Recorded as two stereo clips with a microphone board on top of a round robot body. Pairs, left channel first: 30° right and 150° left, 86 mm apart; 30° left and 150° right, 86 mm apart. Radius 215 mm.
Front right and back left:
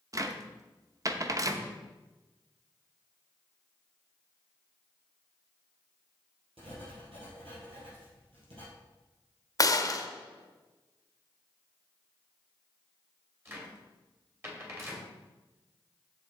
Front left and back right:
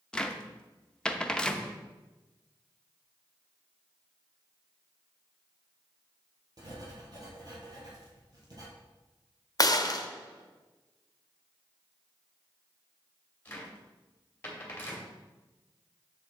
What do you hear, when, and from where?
0.1 s a cupboard door: 110° left, 0.9 m
6.6 s writing: 165° left, 2.5 m
9.6 s a gunshot: 5° left, 1.1 m
13.4 s a cupboard door: 95° left, 2.5 m